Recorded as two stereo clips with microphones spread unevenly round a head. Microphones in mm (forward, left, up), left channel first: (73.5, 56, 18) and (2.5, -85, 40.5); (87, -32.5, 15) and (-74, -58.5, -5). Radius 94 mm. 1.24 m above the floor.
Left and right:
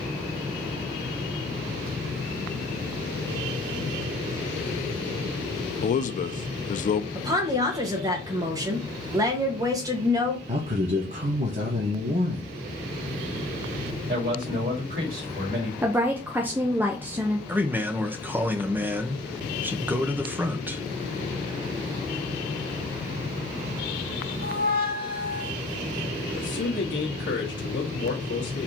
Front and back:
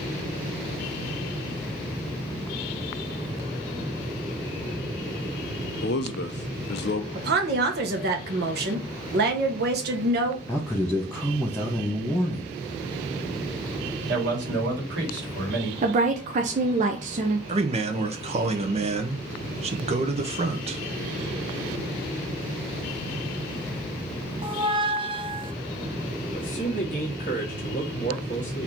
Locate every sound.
5.8 s a man speaking: 35° left, 0.6 m
7.2 s a woman speaking: 170° left, 1.1 m
10.5 s a man speaking: 75° right, 1.2 m
14.1 s a man speaking: 165° right, 2 m
15.8 s a woman speaking: 160° left, 0.5 m
17.5 s a man speaking: 160° left, 0.8 m
24.4 s a squeak: 110° right, 0.7 m
26.4 s a man speaking: 60° left, 1.5 m